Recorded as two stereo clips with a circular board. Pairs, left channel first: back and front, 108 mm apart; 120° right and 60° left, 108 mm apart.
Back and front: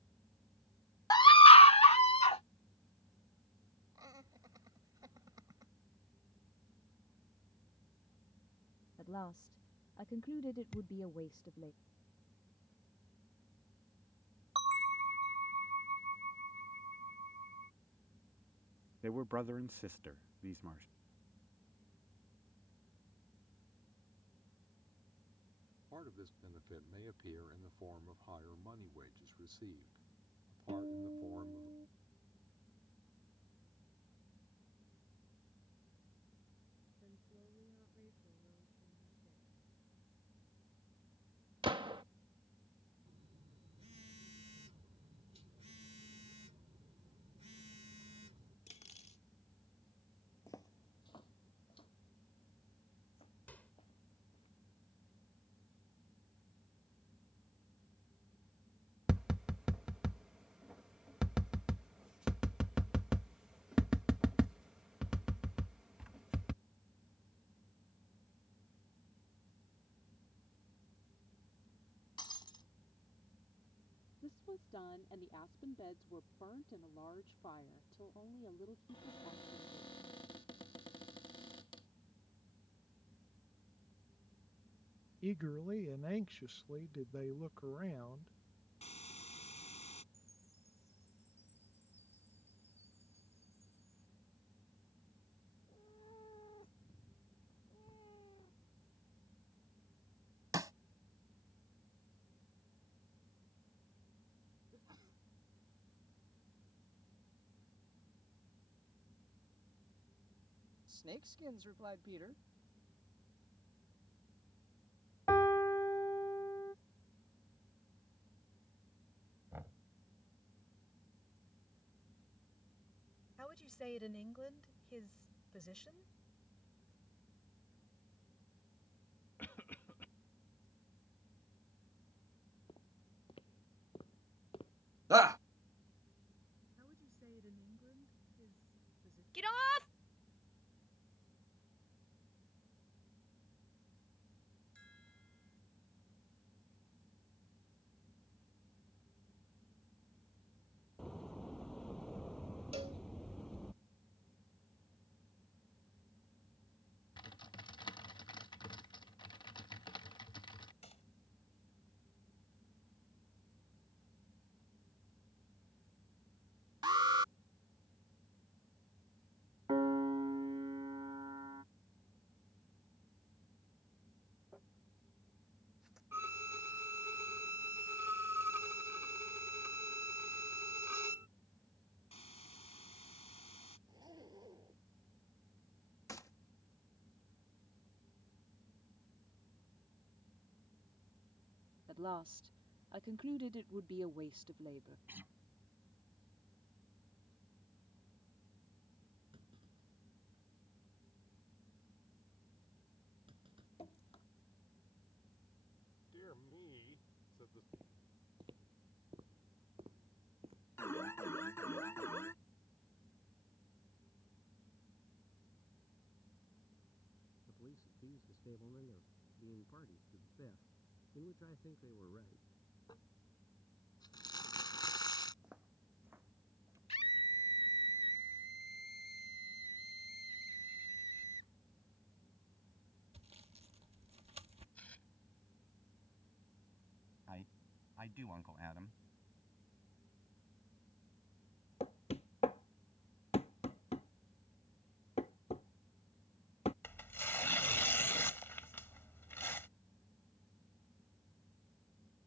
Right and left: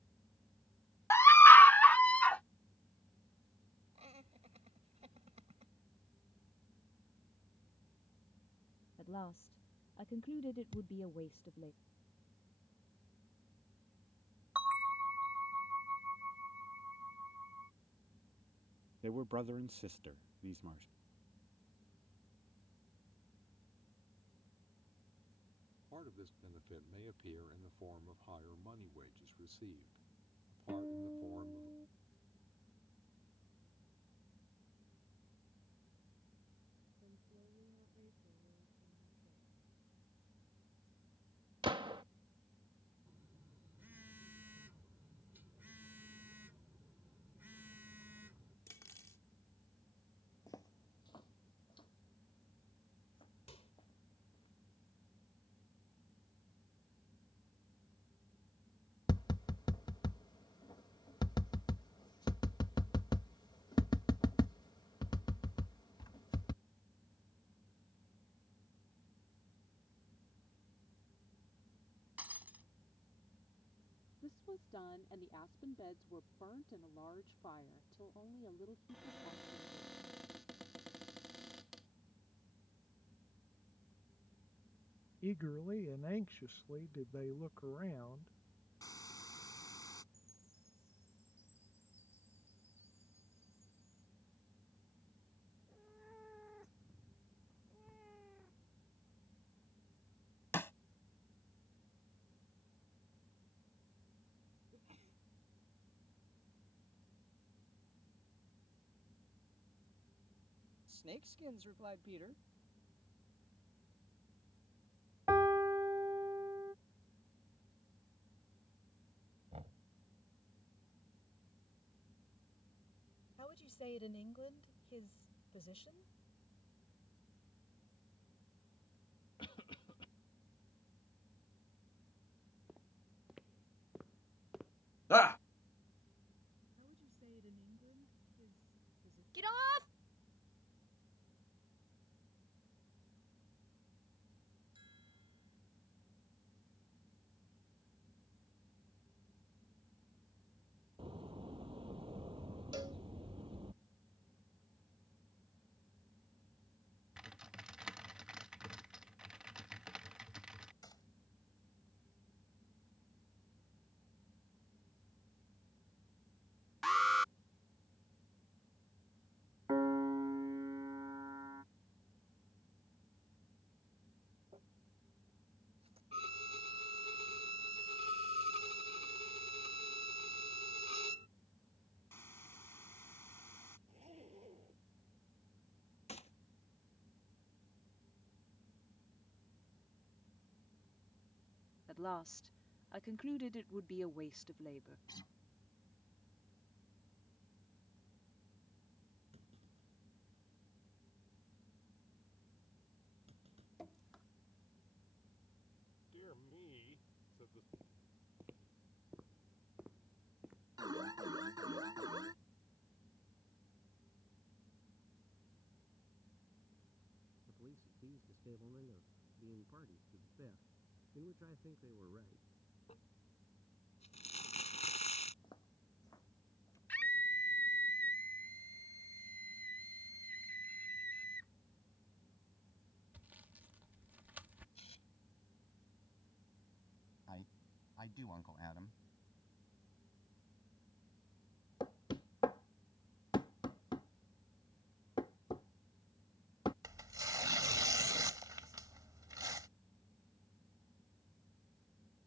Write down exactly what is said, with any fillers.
At last, I concluded it would be a waste of labor. They were brother and sister, these Martians. Part of this benefit may appear in the form of higher money wages received, a part in the form of This was done, and the aspen beds were burnt in a large fire till only a little heap of ashes were. Eagerly and anxiously did they look around. Snakeskins, replied Peter. How would you say it in England? His position? Ah! How would you say it in England? His position? Get off! At last, I concluded it would be a waste of labor. Dear me, said the... The police accused the stablemen of being parties to the theft, in which I think they were right. I, I do, Uncle Adam.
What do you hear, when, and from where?
1.1 s a scream: 170° right; by 2.4 s 165° left
4.0 s laughter: 55° left
9.0 s a woman speaking: 130° right
10.7 s a thud: 100° left
14.6 s a bell: 20° right
19.0 s a man speaking: 70° left
25.9 s a man speaking: 45° left
30.7 s a guitar: 15° right
37.0 s a woman speaking: 75° left
41.6 s a gunshot: 30° left
43.1 s a phone buzzing: 15° right
48.7 s cutlery clinking: 175° left
50.5 s footsteps: 145° right; by 54.5 s 155° right
53.5 s a microwave: 105° right
59.1 s tapping: 80° right
72.2 s breaking glass: 135° left
74.2 s a woman speaking: 155° right
78.9 s a cupboard door: 145° left
85.2 s a man speaking: 85° right
88.8 s a hiss: straight behind
90.1 s a chime: 175° left
95.5 s a cat meowing: 145° left
100.5 s a snare drum: 55° right
104.7 s a sneeze: 55° left
110.9 s a man speaking: 45° left
115.3 s a piano: 120° left
119.5 s knocking: 70° left
123.4 s a woman speaking: 95° right
129.4 s a cough: 115° right
132.7 s footsteps: 145° left; by 134.7 s 150° left
135.1 s a shout: 55° right
136.8 s a woman speaking: 65° left
139.3 s a shout: 95° left
144.8 s a chime: 100° left
151.0 s a door slam: 95° left
152.7 s a cowbell: 15° left
157.2 s typing on a keyboard: 140° left
160.8 s a gunshot: 175° right
166.8 s an alarm: 30° right
169.7 s a piano: 20° left
174.5 s crumpling: 85° left
176.1 s a violin: 65° left
182.1 s a hiss: 175° left
183.9 s a zipper: 50° left
186.1 s a gunshot: 120° right
191.9 s a woman speaking: 35° right
195.1 s a guitar: 70° right
199.3 s a clunk: 40° left
203.8 s dripping: 150° left
206.1 s a man speaking: 135° right
207.7 s footsteps: 50° left; by 210.6 s 20° right
210.8 s an alarm: 115° left
217.5 s a man speaking: 120° left
222.9 s crumpling: 130° right
225.4 s footsteps: 80° right; by 226.8 s 60° right
226.9 s a scream: 170° left
233.1 s sawing: 15° right
234.8 s tearing paper: 105° right
237.3 s a man speaking: 70° right
241.8 s knocking: 165° right
246.8 s tearing paper: 115° left